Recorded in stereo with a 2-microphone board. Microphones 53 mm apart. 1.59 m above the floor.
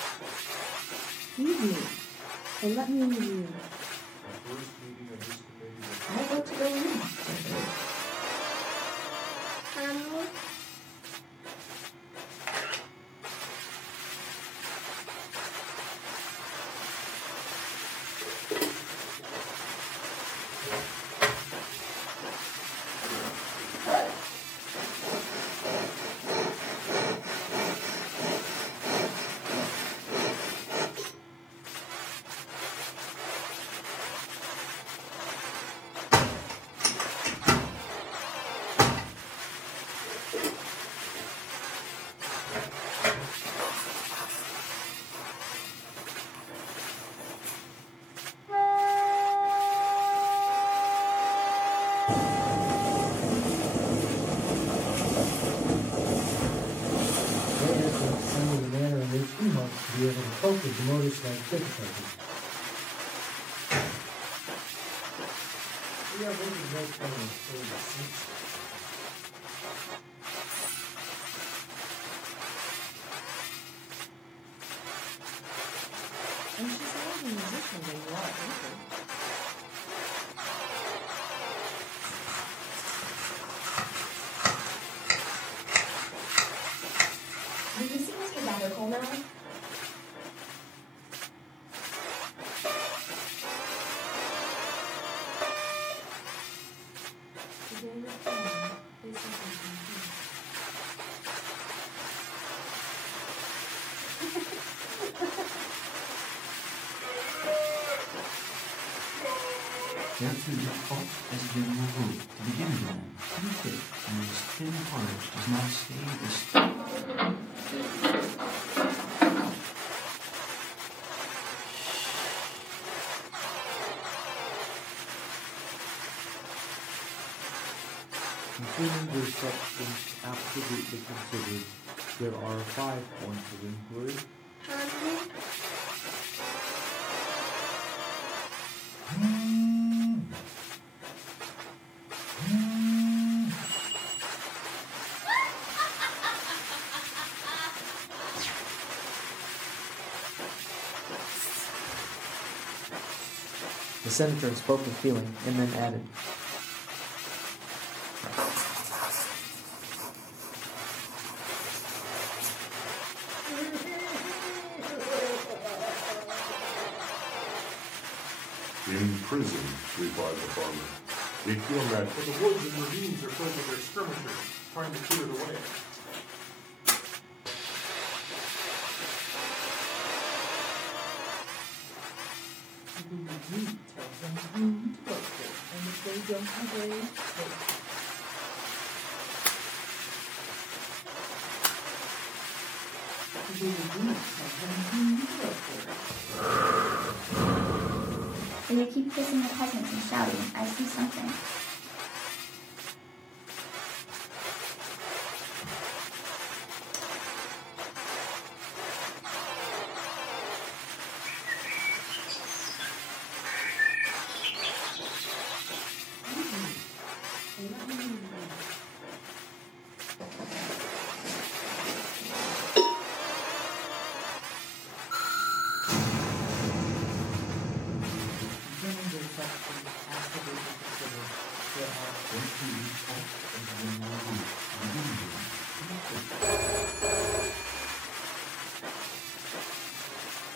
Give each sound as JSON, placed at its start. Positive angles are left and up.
{"t": 1.4, "sound": "a woman speaking", "side_deg": -50, "distance_m": 1.4}
{"t": 4.2, "sound": "a man speaking", "side_deg": -25, "distance_m": 1.7}
{"t": 6.1, "sound": "a woman speaking", "side_deg": 75, "distance_m": 1.8}
{"t": 9.7, "sound": "a child speaking", "side_deg": -10, "distance_m": 0.5}
{"t": 12.5, "sound": "a camera shutter", "side_deg": -35, "distance_m": 0.7}
{"t": 18.2, "sound": "dishes clattering", "side_deg": -25, "distance_m": 0.7}
{"t": 23.0, "sound": "a zipper", "side_deg": 40, "distance_m": 1.2}
{"t": 24.8, "sound": "breathing", "side_deg": -55, "distance_m": 0.5}
{"t": 31.0, "sound": "a cowbell", "side_deg": 35, "distance_m": 3.5}
{"t": 36.1, "sound": "a door slam", "side_deg": -70, "distance_m": 1.4}
{"t": 40.0, "sound": "dishes clattering", "side_deg": -50, "distance_m": 1.6}
{"t": 43.5, "sound": "writing", "side_deg": -15, "distance_m": 0.6}
{"t": 48.5, "sound": "a flute", "side_deg": 60, "distance_m": 2.0}
{"t": 52.1, "sound": "boiling", "side_deg": 45, "distance_m": 1.6}
{"t": 57.6, "sound": "a man speaking", "side_deg": 40, "distance_m": 3.5}
{"t": 63.7, "sound": "a gunshot", "side_deg": 20, "distance_m": 2.5}
{"t": 66.1, "sound": "a man speaking", "side_deg": 65, "distance_m": 1.7}
{"t": 70.4, "sound": "keys jangling", "side_deg": 60, "distance_m": 2.5}
{"t": 76.6, "sound": "a woman speaking", "side_deg": -40, "distance_m": 0.6}
{"t": 82.0, "sound": "scissors", "side_deg": -50, "distance_m": 1.8}
{"t": 87.7, "sound": "a woman speaking", "side_deg": 55, "distance_m": 3.5}
{"t": 92.6, "sound": "a doorbell", "side_deg": -15, "distance_m": 1.1}
{"t": 97.7, "sound": "a woman speaking", "side_deg": -70, "distance_m": 1.7}
{"t": 104.0, "sound": "laughter", "side_deg": 45, "distance_m": 3.0}
{"t": 106.9, "sound": "singing", "side_deg": -55, "distance_m": 2.5}
{"t": 110.2, "sound": "a man speaking", "side_deg": -25, "distance_m": 1.0}
{"t": 116.5, "sound": "a door slam", "side_deg": 30, "distance_m": 1.7}
{"t": 121.6, "sound": "sawing", "side_deg": 10, "distance_m": 0.9}
{"t": 128.6, "sound": "a man speaking", "side_deg": -50, "distance_m": 0.6}
{"t": 134.6, "sound": "a child speaking", "side_deg": -5, "distance_m": 1.1}
{"t": 139.1, "sound": "a phone buzzing", "side_deg": 55, "distance_m": 0.9}
{"t": 143.6, "sound": "a bell", "side_deg": 65, "distance_m": 3.0}
{"t": 145.2, "sound": "a giggle", "side_deg": 20, "distance_m": 2.0}
{"t": 148.3, "sound": "a gunshot", "side_deg": 20, "distance_m": 1.3}
{"t": 151.3, "sound": "whispering", "side_deg": 60, "distance_m": 1.2}
{"t": 154.0, "sound": "a man speaking", "side_deg": -80, "distance_m": 0.6}
{"t": 158.2, "sound": "writing", "side_deg": -75, "distance_m": 0.6}
{"t": 163.5, "sound": "laughter", "side_deg": 45, "distance_m": 1.3}
{"t": 168.9, "sound": "a man speaking", "side_deg": -60, "distance_m": 0.9}
{"t": 172.2, "sound": "a man speaking", "side_deg": 55, "distance_m": 1.3}
{"t": 175.1, "sound": "a splash", "side_deg": 25, "distance_m": 2.5}
{"t": 177.4, "sound": "a hiss", "side_deg": -5, "distance_m": 1.3}
{"t": 183.0, "sound": "a woman speaking", "side_deg": -60, "distance_m": 1.1}
{"t": 187.7, "sound": "a splash", "side_deg": 30, "distance_m": 0.6}
{"t": 193.5, "sound": "a woman speaking", "side_deg": 55, "distance_m": 1.5}
{"t": 196.1, "sound": "breathing", "side_deg": -45, "distance_m": 0.8}
{"t": 198.7, "sound": "a woman speaking", "side_deg": -80, "distance_m": 1.2}
{"t": 205.6, "sound": "a crack", "side_deg": -25, "distance_m": 0.9}
{"t": 206.9, "sound": "a finger snap", "side_deg": 20, "distance_m": 0.8}
{"t": 211.3, "sound": "a bird", "side_deg": 0, "distance_m": 2.0}
{"t": 216.3, "sound": "a woman speaking", "side_deg": 40, "distance_m": 2.0}
{"t": 220.2, "sound": "footsteps", "side_deg": -15, "distance_m": 1.7}
{"t": 222.8, "sound": "a cowbell", "side_deg": 35, "distance_m": 1.6}
{"t": 225.1, "sound": "an explosion", "side_deg": 75, "distance_m": 1.8}
{"t": 228.7, "sound": "a man speaking", "side_deg": -45, "distance_m": 1.0}
{"t": 232.3, "sound": "a man speaking", "side_deg": 50, "distance_m": 2.0}
{"t": 236.4, "sound": "a phone ringing", "side_deg": -65, "distance_m": 1.6}